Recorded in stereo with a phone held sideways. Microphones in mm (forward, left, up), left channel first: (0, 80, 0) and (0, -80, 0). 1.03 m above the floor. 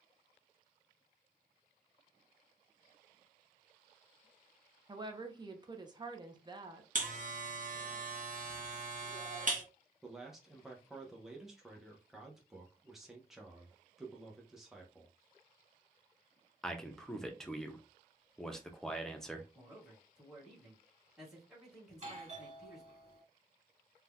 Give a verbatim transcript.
However, he had put his heart into that. The last and by far the latest writer of God's book was Saint John, the beloved disciple. I can prove it to you, was the quiet answer. Moreover, toward evening, as if everything conspired to make Petersburg.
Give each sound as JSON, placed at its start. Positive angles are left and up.
{"t": 4.9, "sound": "a woman speaking", "side_deg": -25, "distance_m": 0.7}
{"t": 7.0, "sound": "a buzzer", "side_deg": -55, "distance_m": 0.8}
{"t": 10.0, "sound": "a man speaking", "side_deg": -5, "distance_m": 0.8}
{"t": 16.6, "sound": "a man speaking", "side_deg": 5, "distance_m": 0.7}
{"t": 19.5, "sound": "a man speaking", "side_deg": -5, "distance_m": 1.9}
{"t": 21.9, "sound": "a doorbell", "side_deg": -45, "distance_m": 2.0}